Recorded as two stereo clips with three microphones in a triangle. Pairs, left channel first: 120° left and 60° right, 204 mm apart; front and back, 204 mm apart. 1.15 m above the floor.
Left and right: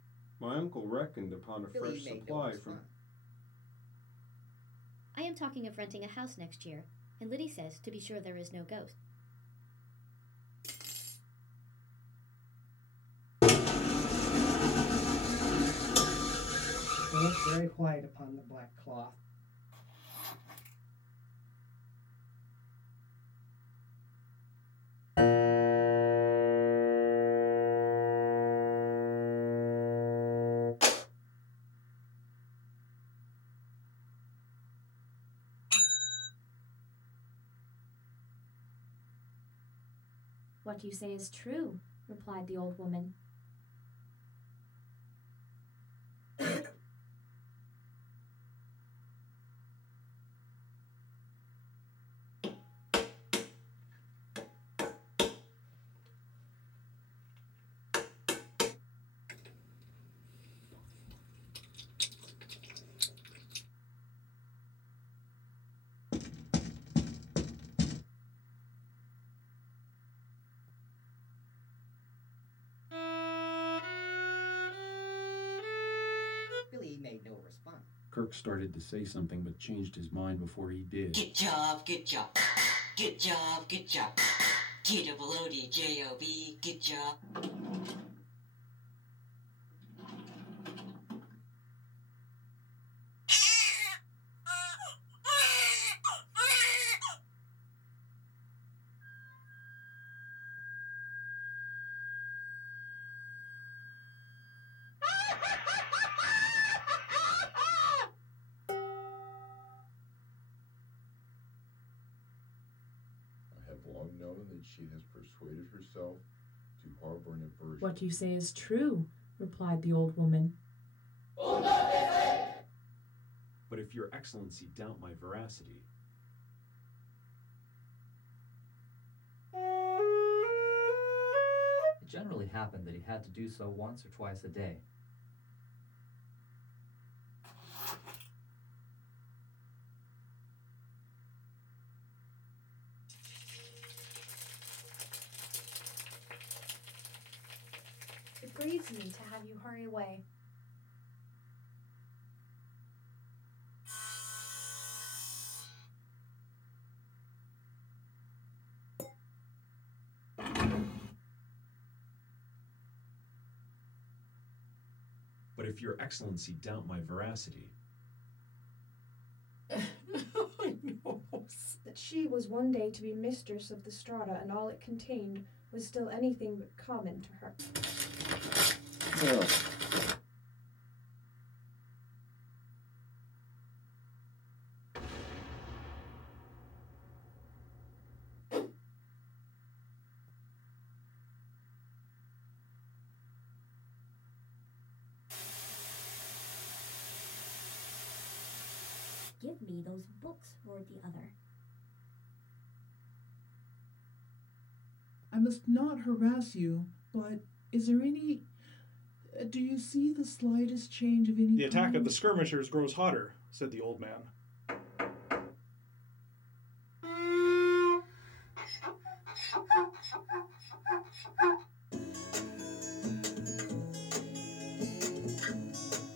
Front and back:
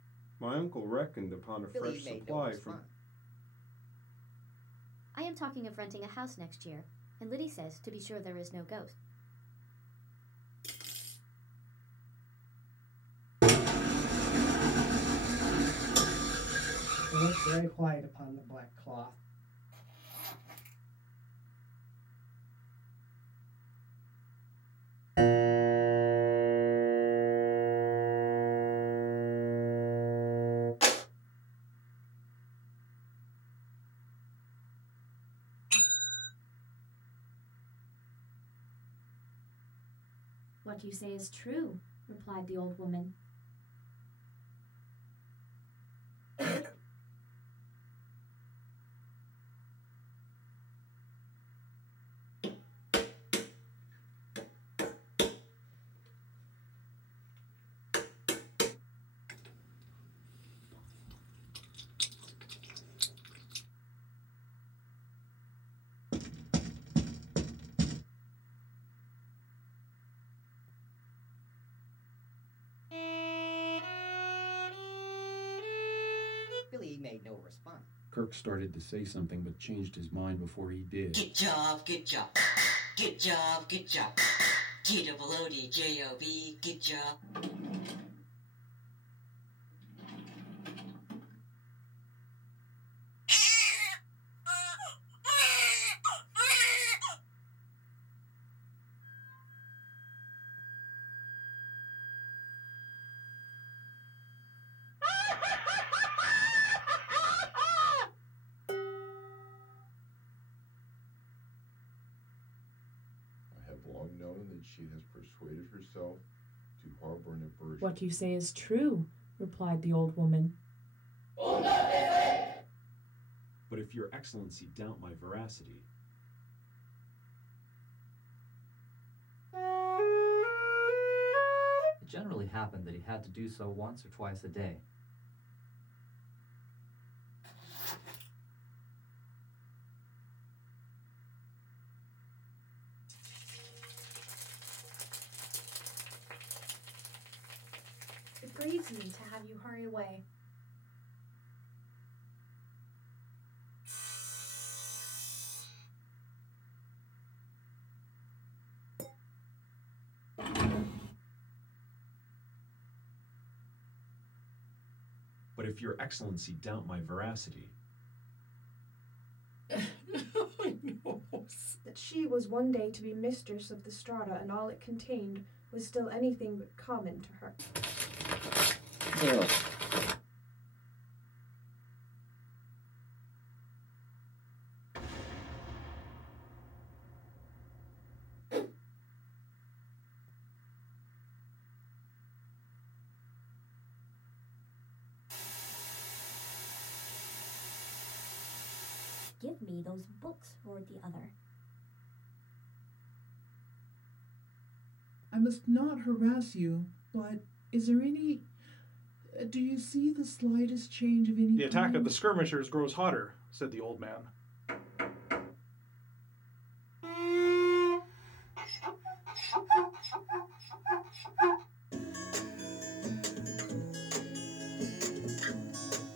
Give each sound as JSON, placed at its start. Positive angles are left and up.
{"t": 0.4, "sound": "a man speaking", "azimuth_deg": 75, "distance_m": 0.6}
{"t": 1.7, "sound": "a man speaking", "azimuth_deg": -90, "distance_m": 0.6}
{"t": 5.1, "sound": "a woman speaking", "azimuth_deg": -110, "distance_m": 0.5}
{"t": 10.6, "sound": "cutlery clinking", "azimuth_deg": 15, "distance_m": 0.7}
{"t": 13.4, "sound": "a drill", "azimuth_deg": 180, "distance_m": 0.7}
{"t": 17.1, "sound": "a man speaking", "azimuth_deg": 95, "distance_m": 1.4}
{"t": 19.7, "sound": "a zipper", "azimuth_deg": 140, "distance_m": 1.0}
{"t": 25.2, "sound": "a piano", "azimuth_deg": 175, "distance_m": 1.3}
{"t": 30.8, "sound": "a clap", "azimuth_deg": 60, "distance_m": 1.3}
{"t": 35.7, "sound": "a bell", "azimuth_deg": 55, "distance_m": 1.9}
{"t": 40.6, "sound": "a woman speaking", "azimuth_deg": 30, "distance_m": 1.7}
{"t": 46.4, "sound": "a cough", "azimuth_deg": 95, "distance_m": 1.3}
{"t": 52.4, "sound": "hammering", "azimuth_deg": 25, "distance_m": 0.8}
{"t": 59.3, "sound": "chewing", "azimuth_deg": 85, "distance_m": 1.9}
{"t": 66.1, "sound": "knocking", "azimuth_deg": 155, "distance_m": 0.6}
{"t": 72.9, "sound": "a violin", "azimuth_deg": -55, "distance_m": 0.6}
{"t": 76.7, "sound": "a man speaking", "azimuth_deg": 90, "distance_m": 1.0}
{"t": 78.1, "sound": "a man speaking", "azimuth_deg": 145, "distance_m": 0.8}
{"t": 81.1, "sound": "singing", "azimuth_deg": -5, "distance_m": 0.8}
{"t": 87.2, "sound": "a drawer", "azimuth_deg": 45, "distance_m": 1.7}
{"t": 93.3, "sound": "a baby crying", "azimuth_deg": 50, "distance_m": 1.5}
{"t": 99.0, "sound": "a flute", "azimuth_deg": 130, "distance_m": 0.8}
{"t": 105.0, "sound": "laughter", "azimuth_deg": 80, "distance_m": 1.6}
{"t": 108.7, "sound": "dishes clattering", "azimuth_deg": 55, "distance_m": 1.6}
{"t": 113.5, "sound": "a man speaking", "azimuth_deg": 55, "distance_m": 1.9}
{"t": 117.8, "sound": "a woman speaking", "azimuth_deg": 125, "distance_m": 1.0}
{"t": 121.4, "sound": "a shout", "azimuth_deg": 45, "distance_m": 1.7}
{"t": 123.7, "sound": "a man speaking", "azimuth_deg": 40, "distance_m": 2.0}
{"t": 129.5, "sound": "a flute", "azimuth_deg": 70, "distance_m": 1.5}
{"t": 132.0, "sound": "a man speaking", "azimuth_deg": 90, "distance_m": 1.1}
{"t": 137.4, "sound": "a zipper", "azimuth_deg": 20, "distance_m": 1.1}
{"t": 143.1, "sound": "frying", "azimuth_deg": 75, "distance_m": 1.0}
{"t": 148.4, "sound": "a woman speaking", "azimuth_deg": 165, "distance_m": 1.2}
{"t": 153.8, "sound": "sawing", "azimuth_deg": 140, "distance_m": 0.9}
{"t": 159.0, "sound": "a clink", "azimuth_deg": -175, "distance_m": 0.5}
{"t": 160.4, "sound": "a thud", "azimuth_deg": 40, "distance_m": 0.8}
{"t": 165.6, "sound": "a man speaking", "azimuth_deg": 85, "distance_m": 1.6}
{"t": 169.7, "sound": "a giggle", "azimuth_deg": 45, "distance_m": 1.6}
{"t": 171.8, "sound": "a woman speaking", "azimuth_deg": 80, "distance_m": 2.0}
{"t": 177.6, "sound": "tearing paper", "azimuth_deg": -80, "distance_m": 0.5}
{"t": 179.1, "sound": "a man speaking", "azimuth_deg": 75, "distance_m": 0.5}
{"t": 184.9, "sound": "an explosion", "azimuth_deg": 30, "distance_m": 1.9}
{"t": 188.5, "sound": "a whoosh", "azimuth_deg": 165, "distance_m": 0.7}
{"t": 195.3, "sound": "a hiss", "azimuth_deg": 75, "distance_m": 2.0}
{"t": 199.4, "sound": "a woman speaking", "azimuth_deg": 90, "distance_m": 1.5}
{"t": 205.3, "sound": "a woman speaking", "azimuth_deg": 150, "distance_m": 0.8}
{"t": 211.6, "sound": "a man speaking", "azimuth_deg": -100, "distance_m": 0.6}
{"t": 214.7, "sound": "knocking", "azimuth_deg": 35, "distance_m": 1.4}
{"t": 217.0, "sound": "a shout", "azimuth_deg": 125, "distance_m": 1.2}
{"t": 221.9, "sound": "a guitar", "azimuth_deg": 60, "distance_m": 1.6}